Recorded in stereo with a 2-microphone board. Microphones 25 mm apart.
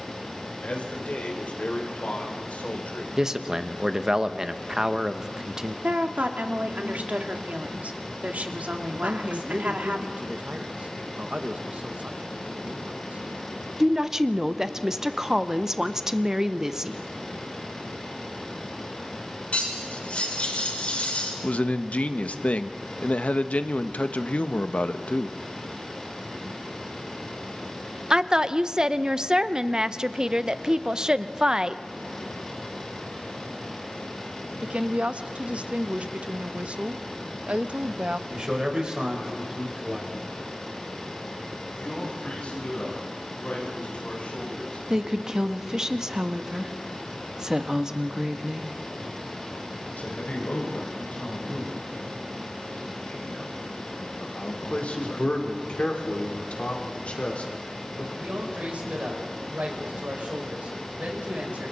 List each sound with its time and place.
0.6 s a man speaking: 70° left (ahead or behind), 4.5 m
3.2 s a man speaking: 25° right (ahead or behind), 0.9 m
5.8 s a woman speaking: 75° right (ahead or behind), 2 m
9.0 s a man speaking: 60° right (ahead or behind), 1.3 m
13.8 s a woman speaking: 20° right (ahead or behind), 0.8 m
19.5 s cutlery clinking: 55° left (ahead or behind), 7 m
21.4 s a man speaking: 65° left (ahead or behind), 0.9 m
28.1 s a woman speaking: 30° right (ahead or behind), 0.7 m
34.6 s a woman speaking: 55° right (ahead or behind), 0.8 m
38.3 s a man speaking: 40° right (ahead or behind), 4.5 m
41.8 s a man speaking: 55° left (ahead or behind), 8 m
44.9 s a woman speaking: 25° right (ahead or behind), 1.3 m
49.8 s a man speaking: 85° left, 4 m
54.4 s a man speaking: 60° left (ahead or behind), 3.5 m
58.2 s a man speaking: 75° right (ahead or behind), 5.5 m